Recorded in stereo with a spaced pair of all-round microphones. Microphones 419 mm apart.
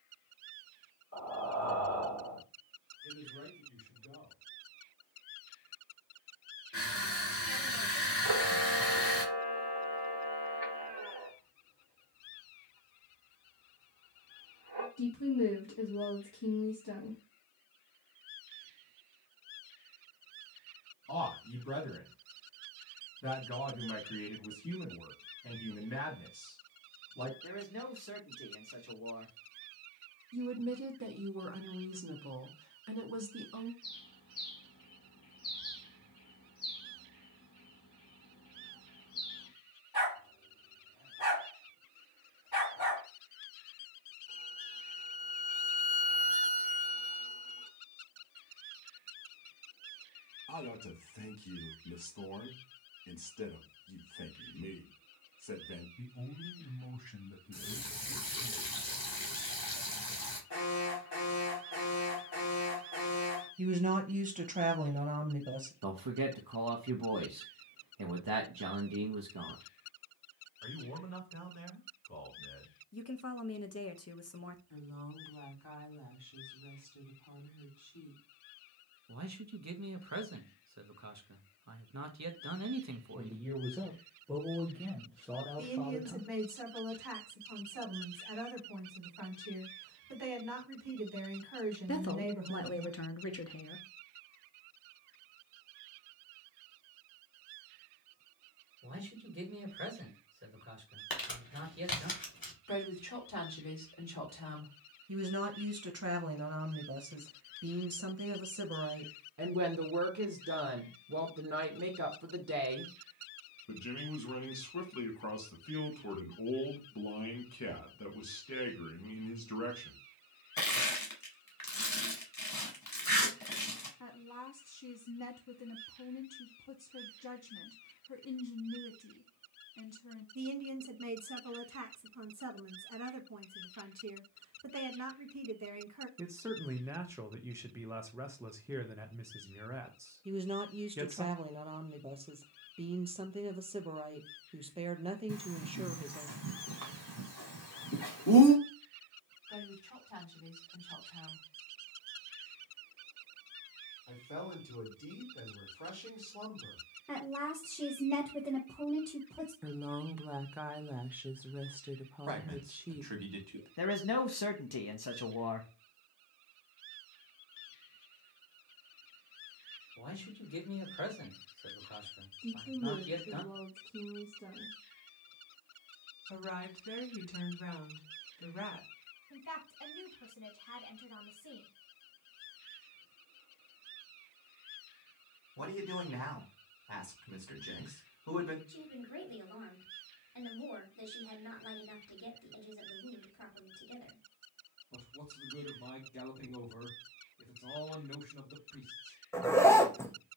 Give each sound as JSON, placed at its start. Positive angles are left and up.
{"t": 1.1, "sound": "breathing", "side_deg": 35, "distance_m": 1.4}
{"t": 3.0, "sound": "a man speaking", "side_deg": 70, "distance_m": 2.0}
{"t": 6.7, "sound": "crushing", "side_deg": 30, "distance_m": 1.0}
{"t": 8.2, "sound": "a camera shutter", "side_deg": -65, "distance_m": 1.1}
{"t": 15.0, "sound": "a woman speaking", "side_deg": 65, "distance_m": 1.1}
{"t": 21.1, "sound": "a man speaking", "side_deg": 40, "distance_m": 2.0}
{"t": 27.4, "sound": "a man speaking", "side_deg": 60, "distance_m": 1.6}
{"t": 30.3, "sound": "a woman speaking", "side_deg": -40, "distance_m": 0.8}
{"t": 33.8, "sound": "a bird", "side_deg": 65, "distance_m": 2.5}
{"t": 39.9, "sound": "a dog barking", "side_deg": 60, "distance_m": 2.0}
{"t": 44.3, "sound": "a violin", "side_deg": 15, "distance_m": 0.5}
{"t": 50.5, "sound": "a man speaking", "side_deg": 65, "distance_m": 1.0}
{"t": 56.0, "sound": "a man speaking", "side_deg": 50, "distance_m": 1.1}
{"t": 57.5, "sound": "a running tap", "side_deg": 55, "distance_m": 1.2}
{"t": 60.5, "sound": "an alarm", "side_deg": 70, "distance_m": 2.0}
{"t": 63.6, "sound": "a woman speaking", "side_deg": -20, "distance_m": 0.8}
{"t": 65.8, "sound": "a man speaking", "side_deg": -55, "distance_m": 0.7}
{"t": 70.6, "sound": "a man speaking", "side_deg": 35, "distance_m": 1.7}
{"t": 72.9, "sound": "a woman speaking", "side_deg": 35, "distance_m": 0.6}
{"t": 74.7, "sound": "a woman speaking", "side_deg": 75, "distance_m": 2.0}
{"t": 79.1, "sound": "a man speaking", "side_deg": -40, "distance_m": 0.7}
{"t": 83.2, "sound": "a man speaking", "side_deg": 0, "distance_m": 0.9}
{"t": 85.6, "sound": "a woman speaking", "side_deg": -60, "distance_m": 1.4}
{"t": 91.9, "sound": "a woman speaking", "side_deg": 35, "distance_m": 0.7}
{"t": 98.8, "sound": "a man speaking", "side_deg": -25, "distance_m": 1.8}
{"t": 101.1, "sound": "crumpling", "side_deg": 55, "distance_m": 1.2}
{"t": 102.7, "sound": "a woman speaking", "side_deg": 60, "distance_m": 2.5}
{"t": 105.1, "sound": "a woman speaking", "side_deg": -35, "distance_m": 0.9}
{"t": 109.4, "sound": "a woman speaking", "side_deg": -40, "distance_m": 0.9}
{"t": 113.7, "sound": "a man speaking", "side_deg": 40, "distance_m": 1.2}
{"t": 120.6, "sound": "crushing", "side_deg": 55, "distance_m": 1.4}
{"t": 124.0, "sound": "a woman speaking", "side_deg": 50, "distance_m": 0.5}
{"t": 130.3, "sound": "a woman speaking", "side_deg": -40, "distance_m": 0.7}
{"t": 136.2, "sound": "a man speaking", "side_deg": -5, "distance_m": 0.6}
{"t": 140.2, "sound": "a woman speaking", "side_deg": -15, "distance_m": 0.6}
{"t": 145.3, "sound": "a bird", "side_deg": 65, "distance_m": 1.7}
{"t": 149.5, "sound": "a woman speaking", "side_deg": 65, "distance_m": 2.5}
{"t": 154.1, "sound": "a man speaking", "side_deg": 60, "distance_m": 2.5}
{"t": 157.1, "sound": "a woman speaking", "side_deg": 0, "distance_m": 0.9}
{"t": 159.6, "sound": "a woman speaking", "side_deg": -5, "distance_m": 0.6}
{"t": 162.3, "sound": "a man speaking", "side_deg": -75, "distance_m": 0.9}
{"t": 163.8, "sound": "a man speaking", "side_deg": 65, "distance_m": 0.6}
{"t": 170.0, "sound": "a man speaking", "side_deg": 80, "distance_m": 2.0}
{"t": 172.4, "sound": "a woman speaking", "side_deg": 5, "distance_m": 1.2}
{"t": 176.3, "sound": "a woman speaking", "side_deg": 60, "distance_m": 1.9}
{"t": 179.3, "sound": "a woman speaking", "side_deg": 45, "distance_m": 1.1}
{"t": 185.6, "sound": "a man speaking", "side_deg": 70, "distance_m": 1.5}
{"t": 188.7, "sound": "a woman speaking", "side_deg": 85, "distance_m": 1.8}
{"t": 194.9, "sound": "a man speaking", "side_deg": 35, "distance_m": 1.5}
{"t": 199.3, "sound": "a zipper", "side_deg": 5, "distance_m": 0.6}